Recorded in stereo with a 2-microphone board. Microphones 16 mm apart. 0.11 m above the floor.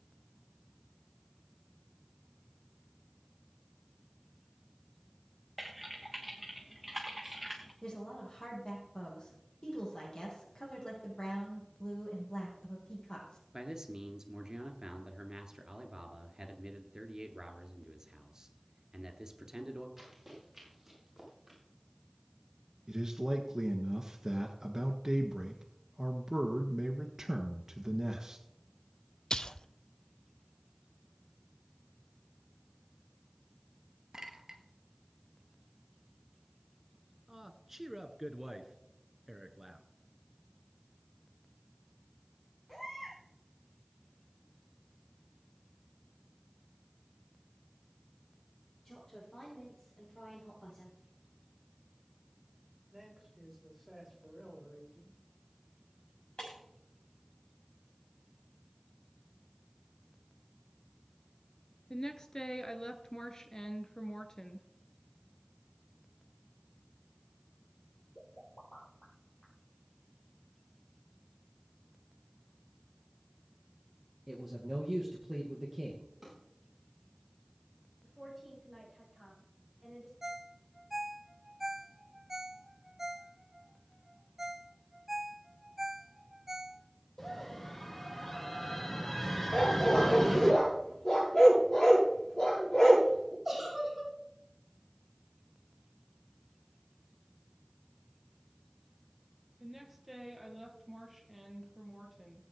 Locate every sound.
5.6 s typing on a keyboard: 5° left (ahead or behind), 2.5 m
7.8 s a woman speaking: 65° left (ahead or behind), 6 m
13.5 s a man speaking: 45° right (ahead or behind), 1.9 m
20.0 s running footsteps: 5° right (ahead or behind), 7.5 m; by 21.6 s 15° right (ahead or behind), 8 m
22.9 s a man speaking: 35° right (ahead or behind), 1.5 m
29.3 s a splash: 65° left (ahead or behind), 0.6 m
34.1 s a clink: 50° right (ahead or behind), 1.7 m
37.3 s a man speaking: 25° right (ahead or behind), 1.2 m
42.7 s a baby crying: 15° left (ahead or behind), 6.5 m
48.8 s a woman speaking: 30° left (ahead or behind), 8 m
52.9 s a man speaking: 10° right (ahead or behind), 9 m
56.4 s breaking glass: 60° left (ahead or behind), 7 m
61.9 s a woman speaking: 40° left (ahead or behind), 1.4 m
68.2 s a pop: 60° left (ahead or behind), 4 m
74.3 s a man speaking: centre (ahead or behind), 2.5 m
76.2 s a drawer: 5° right (ahead or behind), 6 m
78.0 s a woman speaking: 10° left (ahead or behind), 9 m
80.2 s a ringtone: 30° right (ahead or behind), 1.1 m
87.2 s a scream: 25° left (ahead or behind), 5 m
89.5 s a dog barking: 55° left (ahead or behind), 6.5 m
93.5 s a giggle: 10° right (ahead or behind), 5 m
99.6 s a woman speaking: 10° right (ahead or behind), 3 m